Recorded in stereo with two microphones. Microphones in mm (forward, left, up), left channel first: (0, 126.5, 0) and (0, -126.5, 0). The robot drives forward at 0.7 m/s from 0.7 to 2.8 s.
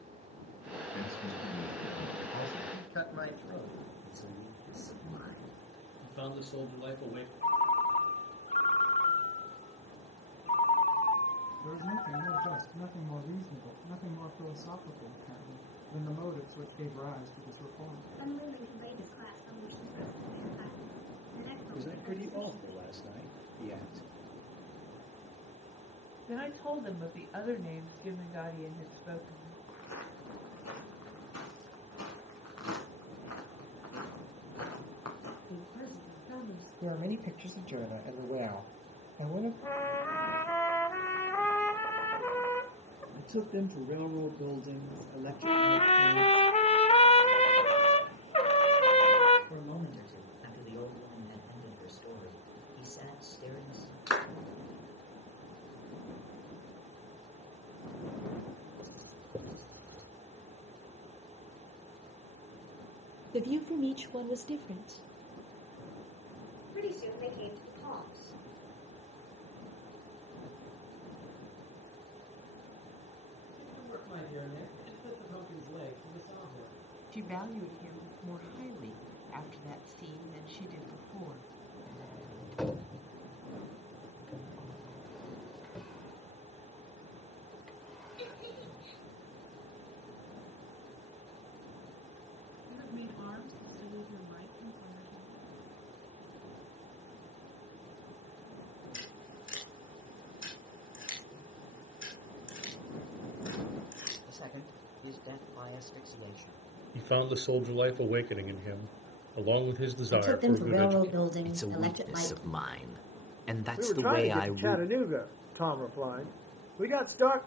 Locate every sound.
0.9 s a man speaking: 60° left (ahead or behind), 3 m; by 2.6 s 45° left (ahead or behind), 3.5 m
2.7 s a man speaking: 60° left (ahead or behind), 2.5 m
4.0 s a man speaking: 65° left (ahead or behind), 7 m
6.0 s a man speaking: 80° left, 6 m
7.4 s a ringtone: 30° left (ahead or behind), 0.6 m
11.6 s a man speaking: 10° left (ahead or behind), 2.5 m
18.2 s a woman speaking: 80° left, 5 m
21.7 s a man speaking: centre (ahead or behind), 6.5 m
26.3 s a woman speaking: 5° right (ahead or behind), 2.5 m
29.7 s footsteps: 80° left, 5 m; by 35.4 s 70° left (ahead or behind), 6.5 m
35.5 s a woman speaking: 65° left (ahead or behind), 8 m
36.8 s a man speaking: 25° right (ahead or behind), 1.7 m
39.6 s a trumpet: 10° left (ahead or behind), 2 m
43.1 s a woman speaking: 35° right (ahead or behind), 5 m
45.4 s a trumpet: 25° left (ahead or behind), 1.4 m
49.5 s a man speaking: 40° left (ahead or behind), 5.5 m
54.1 s a clap: 70° left (ahead or behind), 3.5 m
58.8 s writing: 5° right (ahead or behind), 7.5 m
63.3 s a woman speaking: 25° right (ahead or behind), 1.0 m
66.7 s a woman speaking: 70° left (ahead or behind), 7 m
73.6 s a man speaking: 25° left (ahead or behind), 4 m
77.1 s a woman speaking: 5° left (ahead or behind), 2.5 m
81.9 s a sliding door: 5° left (ahead or behind), 1.2 m
88.2 s a giggle: 80° left, 7 m
92.7 s a woman speaking: 65° right (ahead or behind), 2.5 m
98.9 s scissors: 50° left (ahead or behind), 8.5 m
104.3 s a man speaking: 15° right (ahead or behind), 2.0 m
106.9 s a man speaking: 45° right (ahead or behind), 1.1 m
110.1 s a woman speaking: 55° right (ahead or behind), 2 m
111.5 s a man speaking: centre (ahead or behind), 0.8 m
113.8 s a man speaking: 10° right (ahead or behind), 0.9 m